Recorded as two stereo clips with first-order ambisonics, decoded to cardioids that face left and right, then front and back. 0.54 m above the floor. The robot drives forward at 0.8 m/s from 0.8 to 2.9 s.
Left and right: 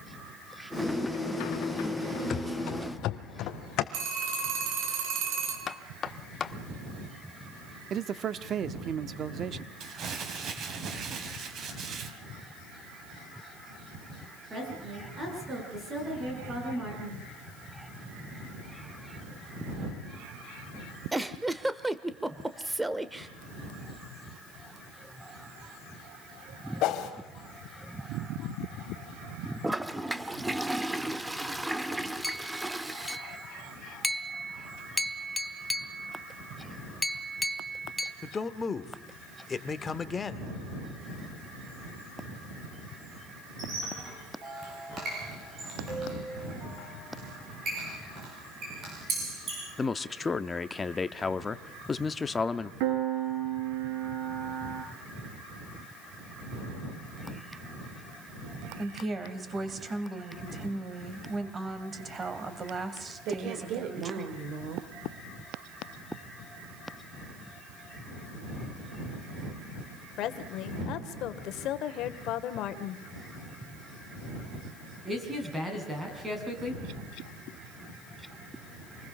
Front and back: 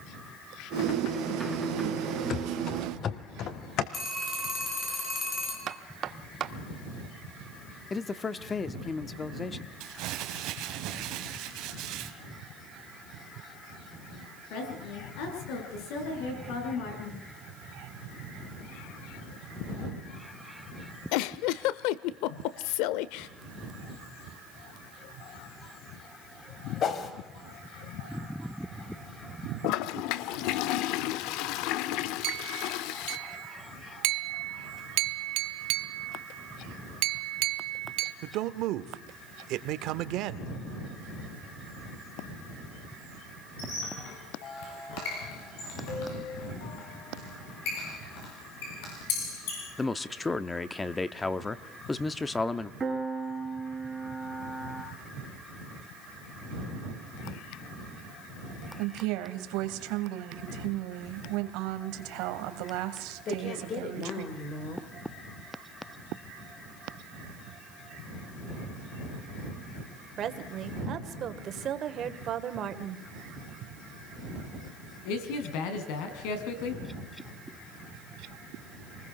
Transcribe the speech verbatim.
It is the first phase of human civilization. Presently, outspoke the silver-haired Father Martin. I know, silly. But don't move. It may come again. The most extraordinary candidate, however, was Mister Solomon. And Pierre, his voice trembling continually, went on to tell of the last they days of their retreat. You know. Presently, out spoke the silver-haired Father Martin. Is he as bad as that? She asked quickly.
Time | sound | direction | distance
2.3 | running footsteps | 40° left | 0.6 m
3.9 | a phone ringing | 60° right | 5 m
5.7 | knocking | 140° left | 1.0 m
7.9 | a man speaking | 55° right | 0.7 m
9.8 | crumpling | 145° right | 3 m
14.5 | a woman speaking | 15° right | 8.5 m
21.1 | a giggle | 5° right | 0.8 m
26.8 | a whoosh | 55° left | 2.5 m
29.6 | a toilet flushing | 5° right | 0.7 m
32.2 | a clink | 175° left | 1.5 m
38.2 | a man speaking | 160° left | 1.2 m
43.6 | a squeak | 25° right | 8 m
49.8 | a man speaking | 55° left | 0.7 m
52.8 | a piano | 105° right | 6 m
58.8 | a woman speaking | 160° right | 2.5 m
63.2 | a woman speaking | 55° right | 2.5 m
70.2 | a woman speaking | 125° left | 1.9 m
75.0 | a man speaking | 10° right | 4.5 m